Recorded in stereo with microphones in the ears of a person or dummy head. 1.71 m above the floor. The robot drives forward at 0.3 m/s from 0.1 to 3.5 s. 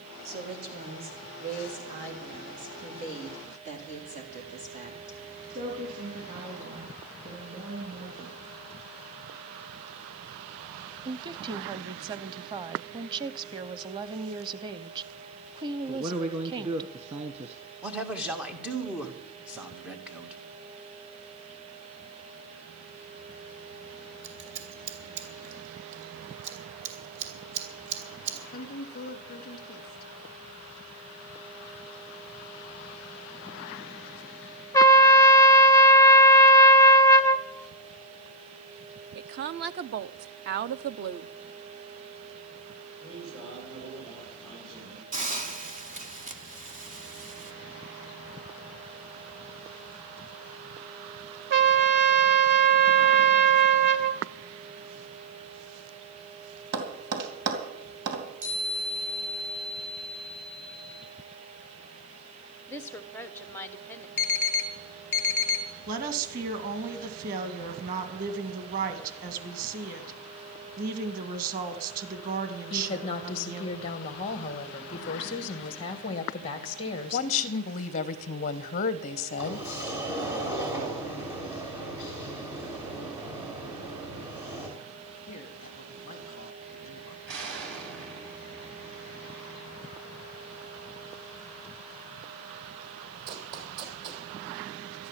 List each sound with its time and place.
0.2 s a woman speaking: 50° right (ahead or behind), 2.5 m; by 5.2 s 40° right (ahead or behind), 3.5 m
5.5 s a woman speaking: 55° right (ahead or behind), 3.5 m
11.1 s a woman speaking: 25° right (ahead or behind), 0.7 m
15.9 s a man speaking: 35° right (ahead or behind), 1.2 m
17.8 s a man speaking: 5° right (ahead or behind), 1.9 m
24.2 s scissors: 65° right (ahead or behind), 3 m
28.5 s a woman speaking: 50° left (ahead or behind), 1.9 m
34.7 s a trumpet: 20° left (ahead or behind), 0.7 m
39.1 s a woman speaking: 55° right (ahead or behind), 0.6 m
43.0 s a man speaking: 90° right, 7 m
45.1 s a hiss: 40° right (ahead or behind), 1.1 m
51.5 s a trumpet: 55° right (ahead or behind), 0.8 m
56.7 s tapping: 55° right (ahead or behind), 2.5 m
58.4 s a chime: 65° right (ahead or behind), 8.5 m
62.7 s a woman speaking: 10° left (ahead or behind), 0.9 m
64.2 s an alarm: 60° left (ahead or behind), 1.5 m
65.9 s a woman speaking: 50° right (ahead or behind), 2 m
72.7 s a woman speaking: 30° left (ahead or behind), 1.3 m
77.1 s a woman speaking: 40° left (ahead or behind), 0.9 m
79.4 s a sliding door: 20° right (ahead or behind), 6 m
85.3 s a man speaking: 45° left (ahead or behind), 2.0 m
87.3 s an explosion: 70° right (ahead or behind), 4 m
93.3 s running footsteps: 60° right (ahead or behind), 3.5 m